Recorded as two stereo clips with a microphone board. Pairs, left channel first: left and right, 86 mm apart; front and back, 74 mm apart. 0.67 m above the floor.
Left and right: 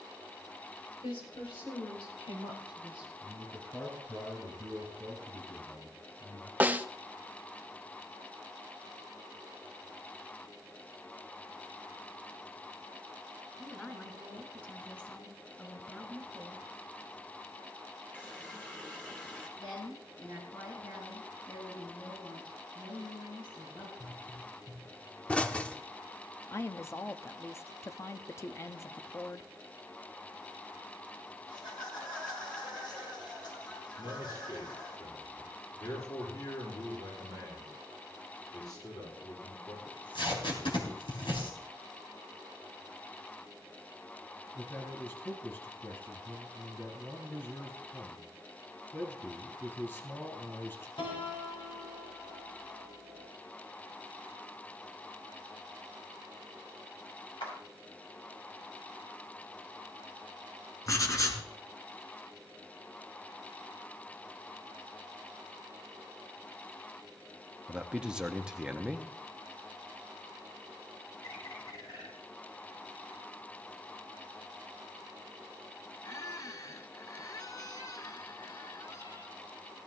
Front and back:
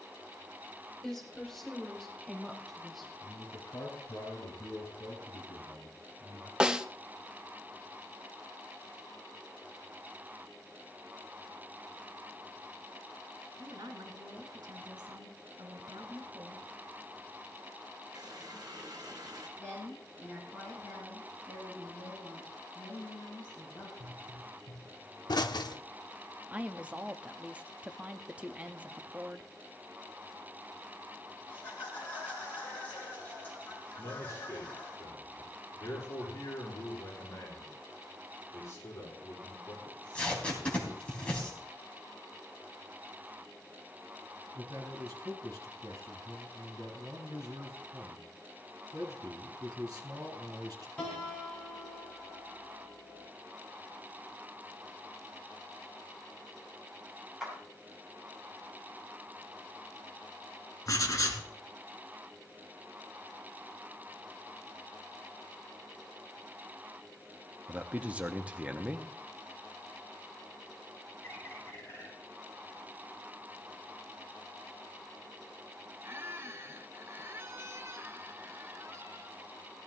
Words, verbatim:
His pursuers came up to this point. And the cart cried the hero fled to the ground. Even I might be able to tell this song. I will now be told. Then, in our quiet valley, there will be no want, no noise, and welcome. I am resolved, at least, to find the two ends of the cord. None escaped, then. Therefore hear and do as I command. They stood up, looking weapons. But that it was hopeless to question him, and that one deserved pardon. Fledgeby, with his small eyes Will that be deserting to the enemy?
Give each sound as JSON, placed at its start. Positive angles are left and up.
{"t": 1.0, "sound": "a woman speaking", "azimuth_deg": 85, "distance_m": 2.5}
{"t": 3.2, "sound": "a man speaking", "azimuth_deg": 25, "distance_m": 4.0}
{"t": 6.6, "sound": "a snare drum", "azimuth_deg": -125, "distance_m": 0.5}
{"t": 13.6, "sound": "a woman speaking", "azimuth_deg": 160, "distance_m": 3.0}
{"t": 18.1, "sound": "a running tap", "azimuth_deg": 160, "distance_m": 2.0}
{"t": 19.6, "sound": "a woman speaking", "azimuth_deg": 65, "distance_m": 6.0}
{"t": 24.0, "sound": "a pop", "azimuth_deg": 15, "distance_m": 0.7}
{"t": 26.5, "sound": "a woman speaking", "azimuth_deg": 125, "distance_m": 0.7}
{"t": 31.5, "sound": "laughter", "azimuth_deg": 60, "distance_m": 5.5}
{"t": 34.0, "sound": "a man speaking", "azimuth_deg": 50, "distance_m": 8.0}
{"t": 39.9, "sound": "tape being pulled", "azimuth_deg": 75, "distance_m": 3.5}
{"t": 44.5, "sound": "a man speaking", "azimuth_deg": 150, "distance_m": 4.0}
{"t": 51.0, "sound": "a piano", "azimuth_deg": 75, "distance_m": 3.0}
{"t": 57.4, "sound": "a clap", "azimuth_deg": 95, "distance_m": 5.0}
{"t": 60.9, "sound": "writing", "azimuth_deg": 40, "distance_m": 2.5}
{"t": 67.7, "sound": "a man speaking", "azimuth_deg": -150, "distance_m": 0.9}
{"t": 71.2, "sound": "a bird", "azimuth_deg": 55, "distance_m": 4.5}
{"t": 76.0, "sound": "a squeak", "azimuth_deg": 130, "distance_m": 0.6}